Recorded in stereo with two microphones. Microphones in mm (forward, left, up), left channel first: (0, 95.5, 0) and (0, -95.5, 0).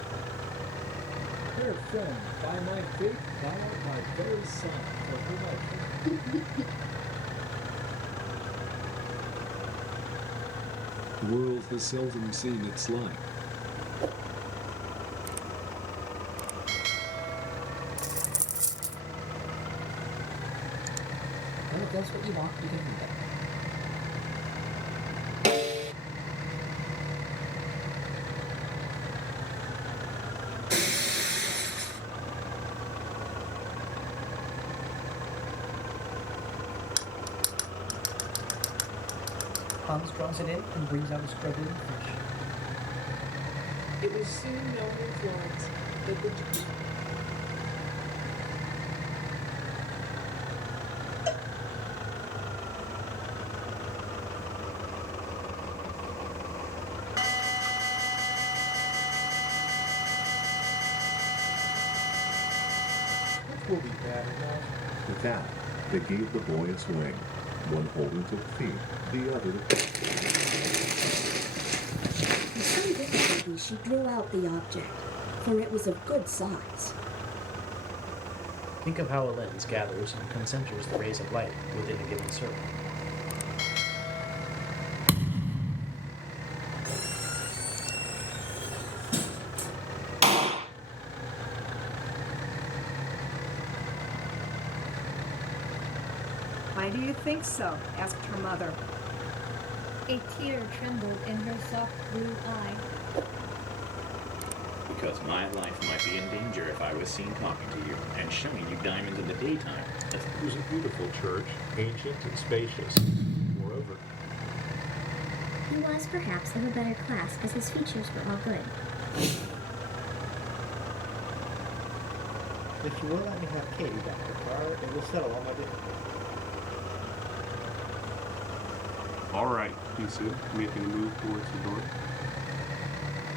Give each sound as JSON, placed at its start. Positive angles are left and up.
{"t": 1.6, "sound": "a man speaking", "side_deg": -50, "distance_m": 2.0}
{"t": 6.0, "sound": "laughter", "side_deg": 25, "distance_m": 1.5}
{"t": 11.2, "sound": "a man speaking", "side_deg": -40, "distance_m": 1.5}
{"t": 18.0, "sound": "a dropped coin", "side_deg": -20, "distance_m": 0.8}
{"t": 21.7, "sound": "a woman speaking", "side_deg": -65, "distance_m": 4.5}
{"t": 25.4, "sound": "a snare drum", "side_deg": -40, "distance_m": 0.6}
{"t": 30.7, "sound": "breaking glass", "side_deg": -70, "distance_m": 1.2}
{"t": 37.0, "sound": "cutlery clinking", "side_deg": -25, "distance_m": 1.3}
{"t": 39.9, "sound": "a man speaking", "side_deg": -10, "distance_m": 3.5}
{"t": 44.0, "sound": "a woman speaking", "side_deg": -70, "distance_m": 4.5}
{"t": 46.5, "sound": "a clunk", "side_deg": -75, "distance_m": 6.5}
{"t": 51.3, "sound": "a cowbell", "side_deg": -15, "distance_m": 1.0}
{"t": 57.2, "sound": "an alarm", "side_deg": -20, "distance_m": 2.5}
{"t": 63.5, "sound": "a man speaking", "side_deg": -75, "distance_m": 5.5}
{"t": 65.1, "sound": "a man speaking", "side_deg": -55, "distance_m": 2.0}
{"t": 69.7, "sound": "crumpling", "side_deg": -55, "distance_m": 0.7}
{"t": 72.5, "sound": "a woman speaking", "side_deg": -55, "distance_m": 2.5}
{"t": 78.8, "sound": "a man speaking", "side_deg": -5, "distance_m": 3.0}
{"t": 85.1, "sound": "a thud", "side_deg": -10, "distance_m": 0.5}
{"t": 86.8, "sound": "a squeak", "side_deg": -10, "distance_m": 3.5}
{"t": 90.2, "sound": "a gunshot", "side_deg": -35, "distance_m": 0.7}
{"t": 96.8, "sound": "a woman speaking", "side_deg": -10, "distance_m": 1.8}
{"t": 100.1, "sound": "a woman speaking", "side_deg": -50, "distance_m": 4.0}
{"t": 104.9, "sound": "a man speaking", "side_deg": -70, "distance_m": 3.0}
{"t": 110.3, "sound": "a man speaking", "side_deg": 10, "distance_m": 1.6}
{"t": 113.0, "sound": "a thud", "side_deg": -70, "distance_m": 0.9}
{"t": 115.7, "sound": "a woman speaking", "side_deg": -65, "distance_m": 2.5}
{"t": 119.1, "sound": "a whoosh", "side_deg": -35, "distance_m": 3.5}
{"t": 122.8, "sound": "a man speaking", "side_deg": -40, "distance_m": 2.5}
{"t": 129.3, "sound": "a man speaking", "side_deg": 0, "distance_m": 1.1}